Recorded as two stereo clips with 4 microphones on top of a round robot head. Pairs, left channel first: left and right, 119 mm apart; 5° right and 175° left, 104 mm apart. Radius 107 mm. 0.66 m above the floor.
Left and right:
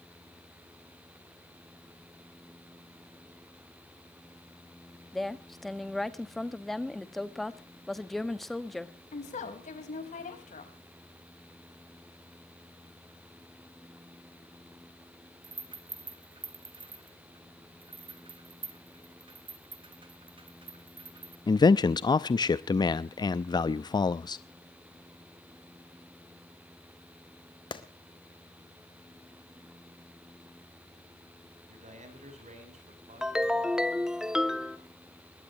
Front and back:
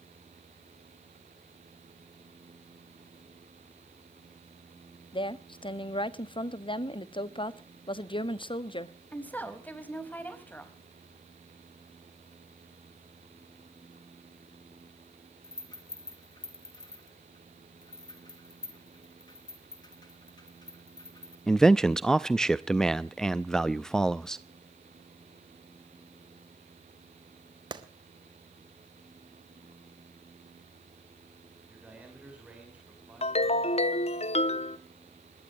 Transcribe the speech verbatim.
There, standing right in front of them in the towpath, was a German soldier. And so, there was no fight after all. Inventions often shift demand and value follows.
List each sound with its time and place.
5.1 s a woman speaking: straight ahead, 1.1 m
9.1 s a woman speaking: 70° left, 4 m
15.4 s a rattle: 50° right, 2.5 m
21.5 s a man speaking: 75° left, 0.6 m
27.7 s a clap: 135° left, 2.0 m
31.7 s a man speaking: 105° right, 7 m
33.2 s a ringtone: 5° right, 0.8 m